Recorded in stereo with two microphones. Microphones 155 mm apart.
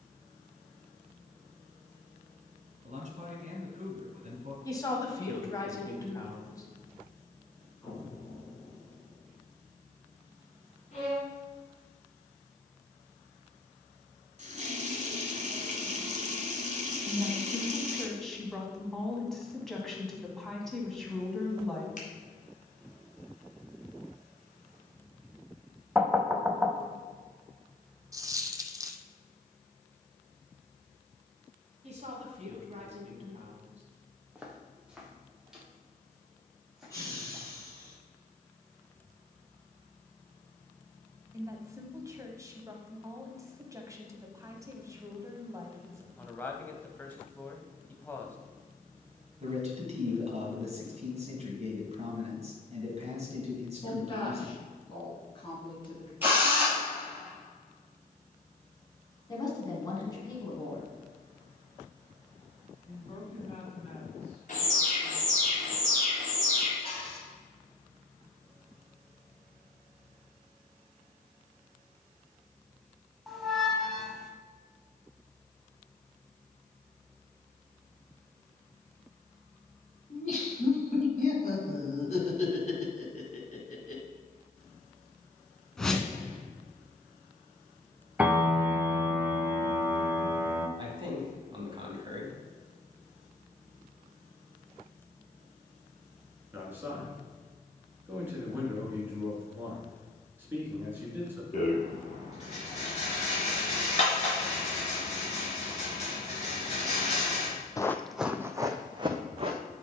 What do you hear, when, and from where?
2.8 s a man speaking: 50° right (ahead or behind), 2.5 m
4.7 s a woman speaking: 25° left (ahead or behind), 1.5 m
7.8 s an explosion: 25° left (ahead or behind), 3 m
10.9 s a violin: 45° left (ahead or behind), 2.5 m
14.4 s a running tap: 50° right (ahead or behind), 1.3 m
17.1 s a woman speaking: 5° left (ahead or behind), 1.9 m
22.0 s a finger snap: 55° left (ahead or behind), 2 m
25.9 s knocking: 10° right (ahead or behind), 0.8 m
28.1 s a dropped coin: 20° right (ahead or behind), 0.8 m
31.8 s a woman speaking: 45° right (ahead or behind), 2 m
34.4 s footsteps: 10° right (ahead or behind), 2.0 m; by 37.9 s centre (ahead or behind), 4 m
36.9 s laughter: 20° left (ahead or behind), 3 m
41.3 s a woman speaking: 20° right (ahead or behind), 1.2 m
46.2 s a man speaking: 10° left (ahead or behind), 1.0 m
49.4 s a man speaking: 45° right (ahead or behind), 2 m
53.8 s a woman speaking: 30° left (ahead or behind), 3 m
56.2 s a drill: 15° right (ahead or behind), 3 m
59.3 s a woman speaking: 25° left (ahead or behind), 2.5 m
62.9 s a woman speaking: 40° left (ahead or behind), 2.5 m
64.5 s an alarm: 50° left (ahead or behind), 2.5 m
66.8 s dishes clattering: 35° left (ahead or behind), 3 m
73.3 s a squeak: centre (ahead or behind), 1.2 m
80.1 s laughter: 50° left (ahead or behind), 1.9 m
85.8 s a whoosh: 5° left (ahead or behind), 1.1 m
88.2 s a piano: 10° right (ahead or behind), 0.9 m
90.8 s a man speaking: 30° right (ahead or behind), 1.9 m
96.5 s a man speaking: 15° right (ahead or behind), 3 m
101.5 s a rattle: 45° left (ahead or behind), 3 m
107.8 s running footsteps: 25° left (ahead or behind), 0.5 m; by 109.6 s 40° right (ahead or behind), 1.3 m